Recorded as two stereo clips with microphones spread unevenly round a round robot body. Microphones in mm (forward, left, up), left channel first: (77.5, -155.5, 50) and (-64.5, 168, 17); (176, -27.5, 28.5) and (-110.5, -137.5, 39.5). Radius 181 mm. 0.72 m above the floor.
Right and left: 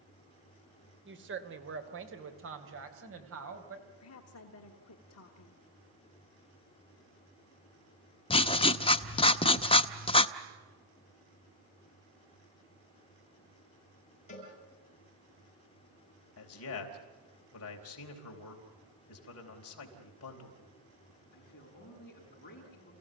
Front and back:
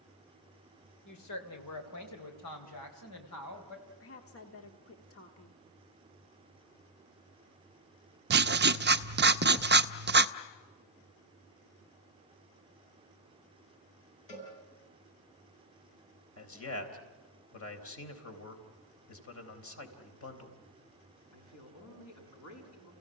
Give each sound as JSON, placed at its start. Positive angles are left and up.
{"t": 1.1, "sound": "a woman speaking", "azimuth_deg": 60, "distance_m": 2.5}
{"t": 4.0, "sound": "a woman speaking", "azimuth_deg": -20, "distance_m": 1.5}
{"t": 8.3, "sound": "writing", "azimuth_deg": -135, "distance_m": 0.6}
{"t": 14.3, "sound": "a cowbell", "azimuth_deg": 5, "distance_m": 8.5}
{"t": 16.4, "sound": "a man speaking", "azimuth_deg": -20, "distance_m": 4.0}
{"t": 21.3, "sound": "a man speaking", "azimuth_deg": -5, "distance_m": 7.0}